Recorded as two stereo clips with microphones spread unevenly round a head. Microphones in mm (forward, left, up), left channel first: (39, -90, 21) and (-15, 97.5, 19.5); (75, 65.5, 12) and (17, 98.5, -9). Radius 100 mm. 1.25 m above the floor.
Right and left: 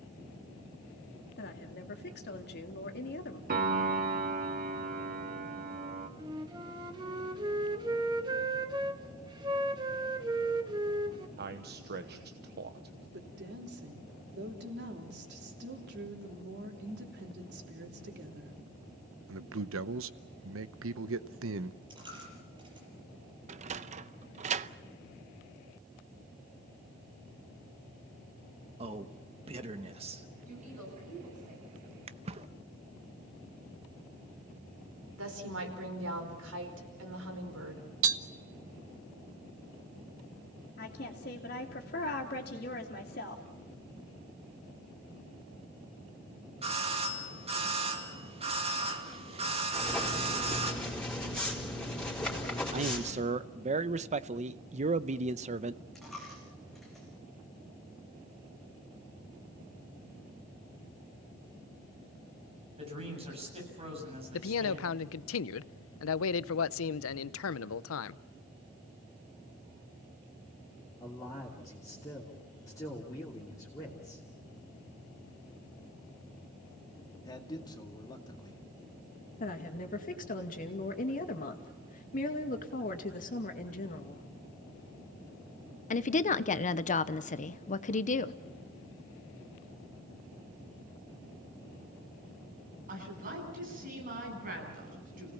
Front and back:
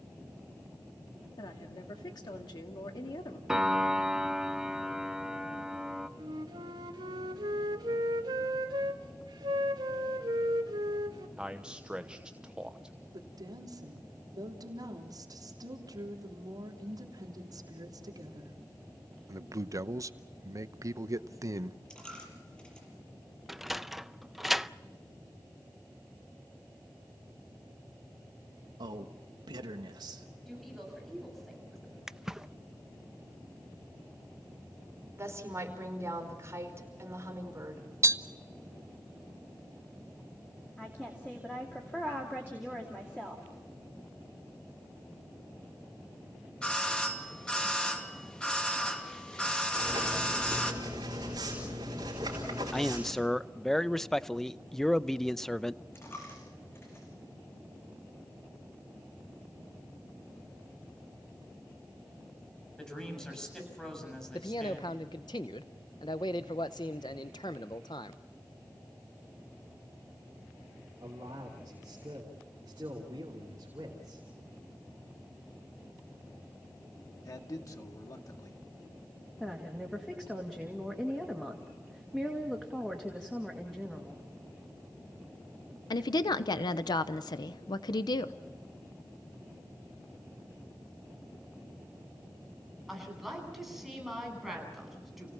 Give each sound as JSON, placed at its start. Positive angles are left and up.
{"t": 1.4, "sound": "a woman speaking", "azimuth_deg": -40, "distance_m": 2.0}
{"t": 3.5, "sound": "a piano", "azimuth_deg": 65, "distance_m": 1.5}
{"t": 6.2, "sound": "a flute", "azimuth_deg": 175, "distance_m": 1.2}
{"t": 11.4, "sound": "a man speaking", "azimuth_deg": 85, "distance_m": 1.0}
{"t": 13.1, "sound": "a woman speaking", "azimuth_deg": 140, "distance_m": 3.5}
{"t": 19.3, "sound": "a man speaking", "azimuth_deg": 120, "distance_m": 0.9}
{"t": 21.9, "sound": "a dropped coin", "azimuth_deg": 40, "distance_m": 6.5}
{"t": 23.5, "sound": "a sliding door", "azimuth_deg": 55, "distance_m": 0.6}
{"t": 28.8, "sound": "a man speaking", "azimuth_deg": 165, "distance_m": 1.0}
{"t": 30.5, "sound": "a woman speaking", "azimuth_deg": 55, "distance_m": 9.0}
{"t": 32.1, "sound": "a splash", "azimuth_deg": 55, "distance_m": 0.6}
{"t": 35.2, "sound": "a woman speaking", "azimuth_deg": 105, "distance_m": 5.0}
{"t": 38.0, "sound": "tapping", "azimuth_deg": 115, "distance_m": 1.0}
{"t": 40.8, "sound": "a woman speaking", "azimuth_deg": -120, "distance_m": 2.5}
{"t": 46.6, "sound": "a doorbell", "azimuth_deg": 50, "distance_m": 2.5}
{"t": 49.7, "sound": "writing", "azimuth_deg": -160, "distance_m": 4.0}
{"t": 52.7, "sound": "a man speaking", "azimuth_deg": 50, "distance_m": 0.7}
{"t": 56.0, "sound": "a dropped coin", "azimuth_deg": 15, "distance_m": 5.5}
{"t": 62.8, "sound": "a man speaking", "azimuth_deg": 50, "distance_m": 7.5}
{"t": 64.3, "sound": "a man speaking", "azimuth_deg": -85, "distance_m": 0.6}
{"t": 71.0, "sound": "a man speaking", "azimuth_deg": -145, "distance_m": 3.0}
{"t": 77.2, "sound": "a man speaking", "azimuth_deg": -5, "distance_m": 2.0}
{"t": 79.4, "sound": "a woman speaking", "azimuth_deg": -120, "distance_m": 2.0}
{"t": 85.9, "sound": "a woman speaking", "azimuth_deg": -30, "distance_m": 0.9}
{"t": 92.9, "sound": "a woman speaking", "azimuth_deg": 60, "distance_m": 10.0}